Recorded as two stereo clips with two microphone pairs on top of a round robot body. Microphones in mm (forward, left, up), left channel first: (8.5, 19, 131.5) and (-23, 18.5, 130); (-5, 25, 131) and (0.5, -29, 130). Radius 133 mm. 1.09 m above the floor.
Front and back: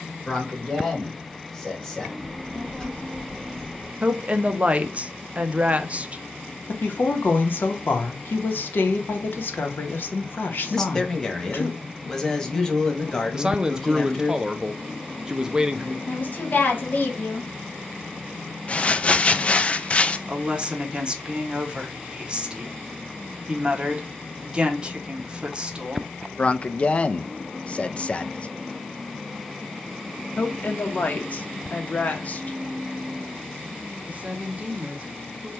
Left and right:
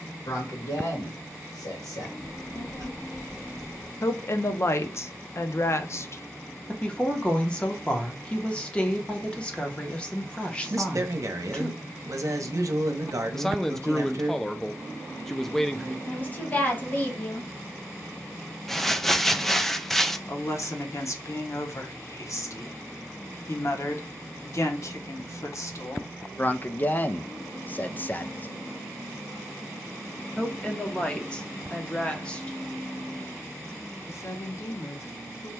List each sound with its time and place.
0.2 s a man speaking: 85° left, 1.5 m
2.2 s a child speaking: 80° left, 1.2 m
4.0 s a woman speaking: 135° left, 0.5 m
6.7 s a woman speaking: 25° left, 0.7 m
10.7 s a man speaking: 70° right, 0.9 m
13.3 s a man speaking: 175° left, 0.5 m
16.1 s a woman speaking: 35° left, 1.1 m
18.7 s crumpling: 15° left, 0.6 m
20.3 s a woman speaking: 125° left, 0.9 m
26.4 s a man speaking: 50° left, 0.5 m
30.4 s a woman speaking: 30° left, 0.9 m
34.1 s a woman speaking: 135° left, 0.6 m